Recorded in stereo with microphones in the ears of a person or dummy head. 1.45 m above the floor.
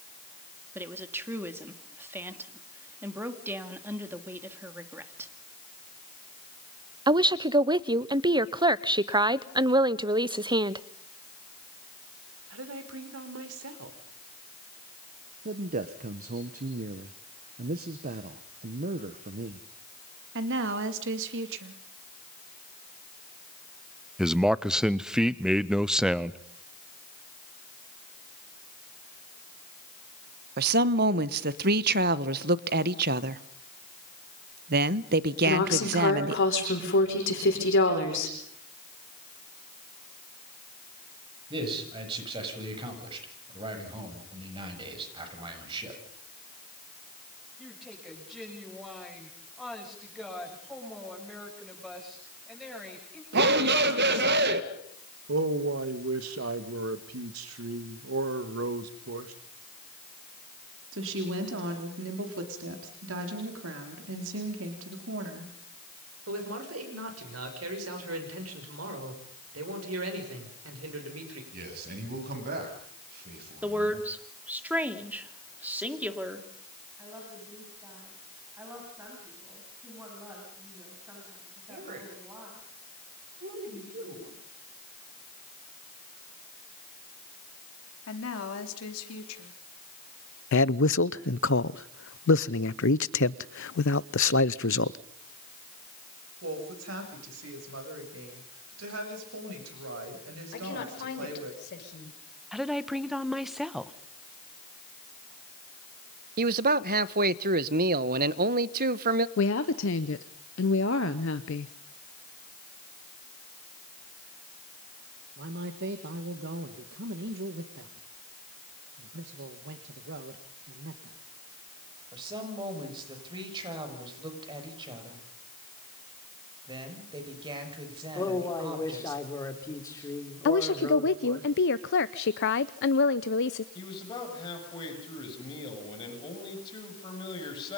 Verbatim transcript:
But it was a truism, a phantom, and broke down under the weight of her regret. "I wish I could go with you and be your clerk," she cried, unwilling to release his hand. "How did I bring it on myself?" "Sudden death comes home too nearly, and this is battle and murder for me." And now as to his future. His moccasined feet made no sound. For some moments the three travelers looked at each other. Then they began to examine the... cost from forty to fifty dollars. This I had successfully accomplished, arriving home only nine days after my own ship. You take a genuine, honest-to-God, Homo Americanibus, and there ain't... Oh, I wish I were a peach tree or a rose bush. So she went on with nimble footsteps, dodging the crowd, and soon came to the corner. But if Marfa Ignatyevna carries out her intention tomorrow, they won't hear anything and hinder Dmitri. Yes, and he will come back. Faithful. The words, strange, singular. I love the blue sky. I love some people who want love, you know, sometimes without knowing why. Look at you. And now as to his future. Ad whistled and called, listening after each attempt without the slightest result. Wolf was happy to see his mother again, to have his pony to ride and his dogs to play with. "I cannot find it," said he. "How did I bring it on myself?" He was about halfway through his meal when in only two familiar... "We have attained it, and we are unhappy." "By my faith, I will go and become an angel with them." The principal went to the road and met them. For some moments the three travelers looked at each other. Then they began to examine oh, the objects. Oh, I wish I were a peach tree. "I wish I could go with you and be your clerk," she cried, unwilling to release it. He was about halfway through his meal when an only too familiar sound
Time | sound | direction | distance
0.8 | a woman speaking | 15° right (ahead or behind) | 2 m
7.1 | a woman speaking | 25° right (ahead or behind) | 0.7 m
12.5 | a woman speaking | 85° right | 4 m
15.4 | a man speaking | 45° right (ahead or behind) | 1.1 m
20.4 | a woman speaking | 70° right (ahead or behind) | 2.5 m
24.2 | a man speaking | 5° right (ahead or behind) | 0.6 m
30.6 | a woman speaking | 60° right (ahead or behind) | 1.0 m
35.4 | a woman speaking | 65° left (ahead or behind) | 5 m
41.5 | a man speaking | 30° right (ahead or behind) | 8 m
47.6 | a woman speaking | 5° right (ahead or behind) | 9 m
53.3 | a shout | 60° right (ahead or behind) | 1.9 m
55.3 | a man speaking | 75° right (ahead or behind) | 1.9 m
60.9 | a woman speaking | 80° right | 3.5 m
66.3 | a man speaking | 90° right | 7 m
71.5 | a man speaking | 55° right (ahead or behind) | 8 m
73.6 | a woman speaking | 10° right (ahead or behind) | 2.5 m
77.0 | a woman speaking | 15° right (ahead or behind) | 9.5 m
81.7 | a woman speaking | 55° right (ahead or behind) | 9.5 m
88.1 | a woman speaking | 85° left | 3.5 m
90.5 | a man speaking | 60° left (ahead or behind) | 0.6 m
96.4 | a woman speaking | 85° right | 8 m
100.5 | a woman speaking | 60° left (ahead or behind) | 7.5 m
102.5 | a woman speaking | 5° right (ahead or behind) | 1.2 m
106.4 | a man speaking | 55° right (ahead or behind) | 0.9 m
109.4 | a woman speaking | 65° left (ahead or behind) | 1.0 m
115.4 | a man speaking | 65° right (ahead or behind) | 1.9 m
122.1 | a woman speaking | 25° right (ahead or behind) | 6.5 m
128.2 | a man speaking | 15° left (ahead or behind) | 3.5 m
130.4 | a woman speaking | 60° left (ahead or behind) | 0.5 m
133.8 | a man speaking | 25° left (ahead or behind) | 7.5 m